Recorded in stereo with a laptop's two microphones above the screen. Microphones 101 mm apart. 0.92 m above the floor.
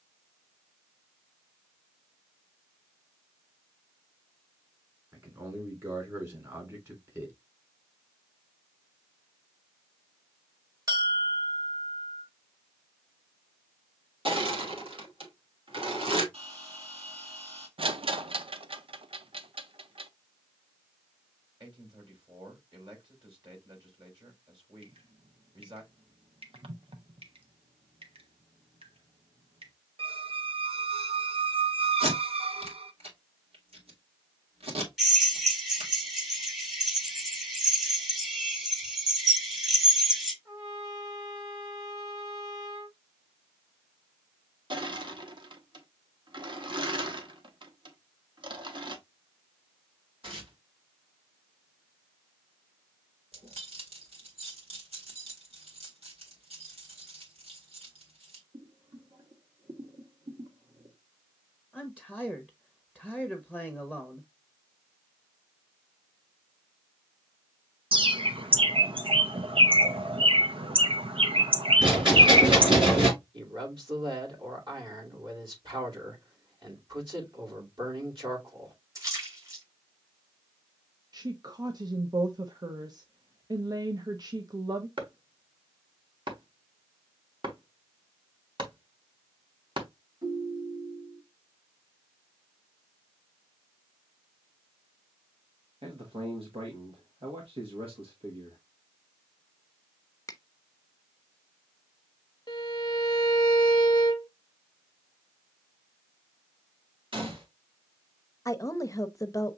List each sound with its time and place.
5.1 s a man speaking: 35° right (ahead or behind), 3.5 m
10.9 s a bell: 35° right (ahead or behind), 0.9 m
14.2 s crushing: 65° right (ahead or behind), 1.1 m
16.3 s a bell: 75° right (ahead or behind), 1.9 m
17.8 s a rattle: 65° right (ahead or behind), 0.6 m
21.6 s a man speaking: 50° right (ahead or behind), 4 m
24.8 s dripping: 70° right (ahead or behind), 1.0 m
30.0 s a squeak: 70° right (ahead or behind), 0.6 m
32.0 s tape being pulled: 70° right (ahead or behind), 1.9 m
35.0 s a drill: centre (ahead or behind), 1.1 m
40.5 s a trumpet: 25° right (ahead or behind), 1.5 m
44.7 s crushing: 55° right (ahead or behind), 1.1 m
50.2 s tearing paper: 60° right (ahead or behind), 2.5 m
53.3 s keys jangling: 85° right, 1.7 m
58.5 s boiling: 60° right (ahead or behind), 1.6 m
61.7 s a man speaking: 10° right (ahead or behind), 1.1 m
67.9 s a bird: 60° right (ahead or behind), 0.7 m
71.8 s a rattle: 55° right (ahead or behind), 3.5 m
73.3 s a man speaking: 55° right (ahead or behind), 2.5 m
79.0 s a splash: 35° right (ahead or behind), 5 m
81.1 s a woman speaking: 40° right (ahead or behind), 0.7 m
85.0 s chopping: 55° right (ahead or behind), 1.4 m
90.2 s a ringtone: 40° right (ahead or behind), 4.5 m
95.8 s a man speaking: 65° right (ahead or behind), 1.3 m
100.3 s a finger snap: 35° left (ahead or behind), 0.6 m
102.5 s a violin: 45° left (ahead or behind), 0.7 m
107.1 s a gunshot: 55° right (ahead or behind), 2 m
108.5 s a woman speaking: 35° left (ahead or behind), 0.7 m